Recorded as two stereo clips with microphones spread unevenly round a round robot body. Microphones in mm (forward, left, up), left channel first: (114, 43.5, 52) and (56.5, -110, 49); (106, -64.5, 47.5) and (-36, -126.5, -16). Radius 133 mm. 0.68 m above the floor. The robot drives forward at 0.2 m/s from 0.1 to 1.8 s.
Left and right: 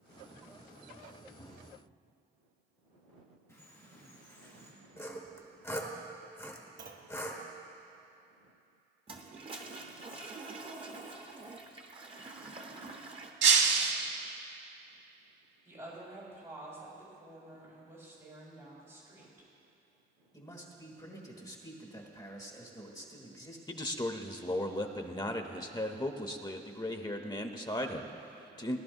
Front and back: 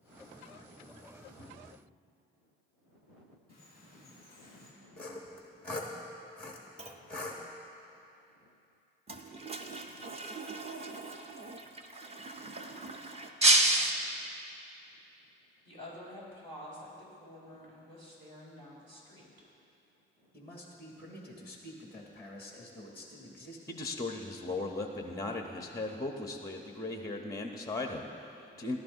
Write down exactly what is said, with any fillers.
The other had paused at the corner and was staring down the street. He must be permitted to speak of that Paris as though it still existed. He distorted his lower lip and nodded his head hopelessly at the gray-haired man beside him. To, in-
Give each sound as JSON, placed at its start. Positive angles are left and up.
{"t": 1.4, "sound": "a cupboard door", "azimuth_deg": 130, "distance_m": 3.0}
{"t": 3.5, "sound": "a bird", "azimuth_deg": 145, "distance_m": 4.0}
{"t": 5.0, "sound": "sawing", "azimuth_deg": 135, "distance_m": 0.9}
{"t": 6.8, "sound": "a clunk", "azimuth_deg": -130, "distance_m": 0.8}
{"t": 9.1, "sound": "a toilet flushing", "azimuth_deg": -165, "distance_m": 0.6}
{"t": 13.4, "sound": "breaking glass", "azimuth_deg": -105, "distance_m": 1.1}
{"t": 15.7, "sound": "a woman speaking", "azimuth_deg": -170, "distance_m": 3.5}
{"t": 20.3, "sound": "a man speaking", "azimuth_deg": 130, "distance_m": 1.4}
{"t": 23.7, "sound": "a man speaking", "azimuth_deg": 115, "distance_m": 0.6}